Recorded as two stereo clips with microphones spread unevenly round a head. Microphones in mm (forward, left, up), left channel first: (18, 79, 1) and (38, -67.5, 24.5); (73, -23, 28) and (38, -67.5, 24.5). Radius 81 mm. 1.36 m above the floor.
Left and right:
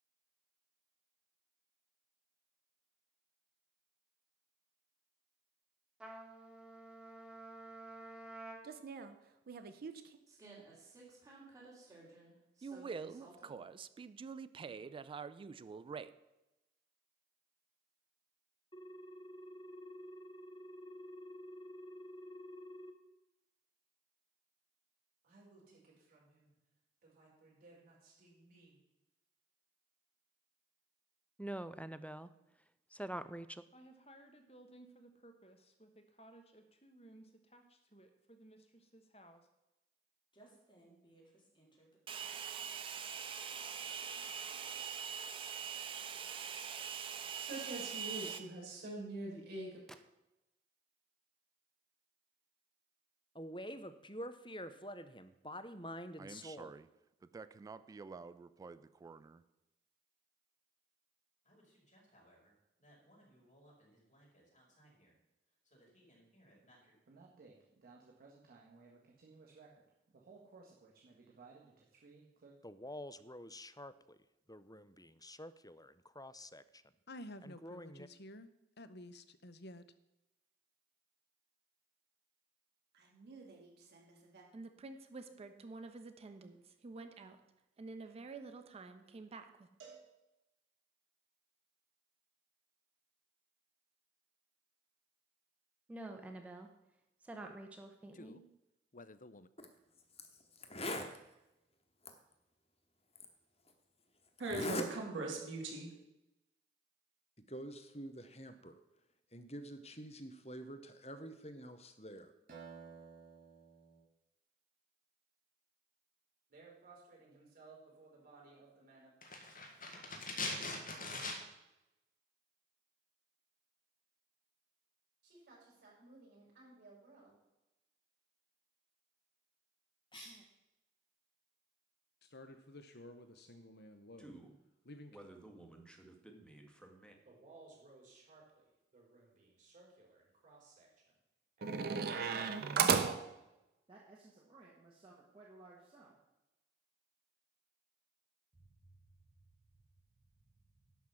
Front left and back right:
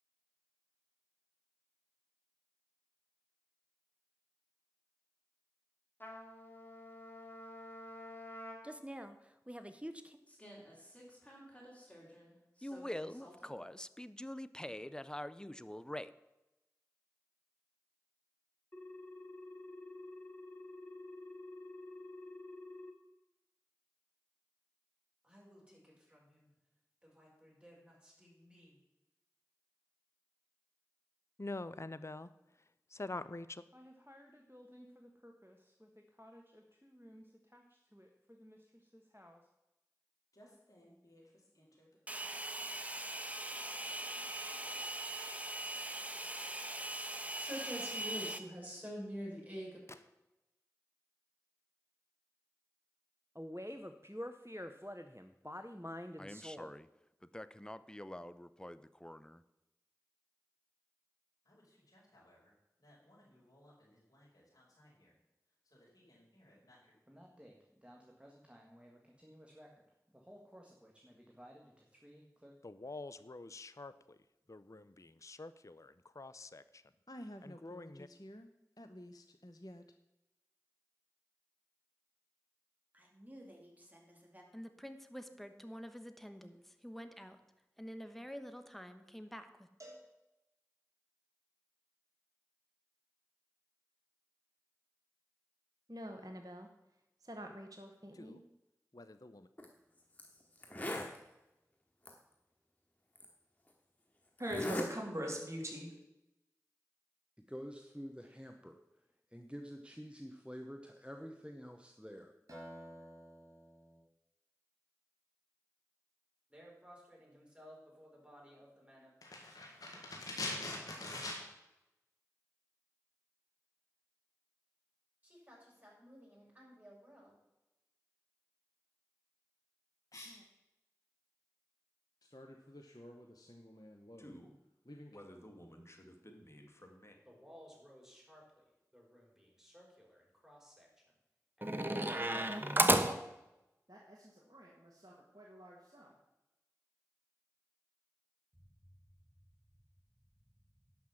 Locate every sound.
6.0 s a trumpet: straight ahead, 2 m
8.6 s a woman speaking: 60° right, 0.9 m
10.3 s a woman speaking: 15° right, 3.5 m
12.6 s a man speaking: 25° right, 0.6 m
18.7 s a ringtone: 45° left, 0.9 m
25.2 s a woman speaking: 60° right, 5.5 m
31.4 s a woman speaking: 25° left, 0.6 m
33.7 s a woman speaking: 155° left, 1.1 m
40.3 s a woman speaking: 40° left, 4 m
42.1 s a hair dryer: 75° right, 0.7 m
47.4 s a woman speaking: 70° right, 5.5 m
49.9 s a gunshot: 15° left, 0.8 m
53.4 s a woman speaking: 160° left, 0.6 m
56.2 s a man speaking: 20° right, 0.6 m
61.5 s a man speaking: 55° left, 5 m
67.1 s a man speaking: 60° right, 1.7 m
72.6 s a man speaking: 30° left, 0.5 m
77.1 s a woman speaking: 85° left, 0.7 m
82.9 s a woman speaking: 70° right, 3.5 m
84.5 s a woman speaking: 35° right, 1.2 m
89.8 s a cowbell: 105° right, 3 m
95.9 s a woman speaking: 165° right, 1.1 m
98.1 s a man speaking: 60° left, 0.5 m
99.6 s a zipper: 80° left, 1.0 m
104.4 s a woman speaking: 100° right, 3 m
107.4 s a man speaking: 150° left, 0.8 m
112.5 s a guitar: 115° right, 4.5 m
116.5 s a man speaking: 60° right, 5 m
119.2 s tearing paper: 75° left, 1.7 m
125.2 s a woman speaking: 70° right, 6.5 m
130.1 s a cough: 40° left, 1.4 m
132.2 s a man speaking: 80° left, 0.7 m
134.2 s a man speaking: 15° left, 2 m
137.2 s a man speaking: 45° right, 5 m
141.6 s a door slam: 75° right, 1.0 m
143.9 s a man speaking: 140° right, 1.4 m
148.5 s an explosion: 150° right, 2 m